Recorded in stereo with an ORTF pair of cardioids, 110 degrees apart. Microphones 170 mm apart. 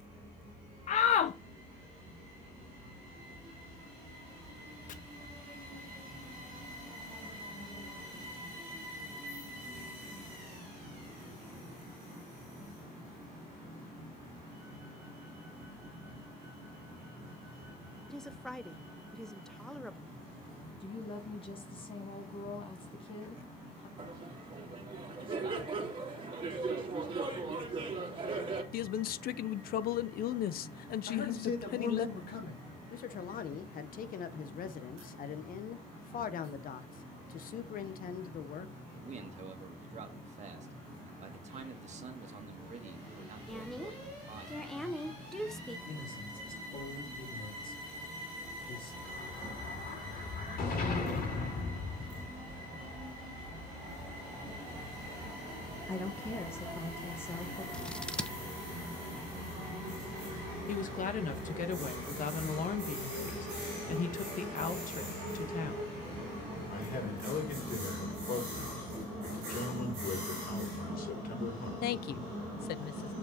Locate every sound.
0.9 s a shout: 45° left, 0.5 m
4.9 s chopping: 50° left, 1.1 m
18.1 s a woman speaking: 5° left, 0.7 m
20.8 s a woman speaking: 30° left, 1.4 m
24.0 s laughter: 30° right, 2.5 m
28.7 s a man speaking: 60° left, 0.8 m
31.1 s a man speaking: 65° left, 3.5 m
32.9 s a man speaking: 55° left, 1.2 m
39.0 s a man speaking: 45° right, 1.9 m
43.5 s a woman speaking: straight ahead, 1.0 m
45.9 s a man speaking: 55° left, 3.5 m
49.0 s an explosion: 60° left, 5.5 m
55.9 s a woman speaking: 15° left, 1.7 m
57.7 s scissors: 5° left, 0.8 m
60.7 s a woman speaking: 50° left, 1.5 m
66.7 s a man speaking: 60° left, 5.5 m
71.8 s a woman speaking: 70° left, 0.6 m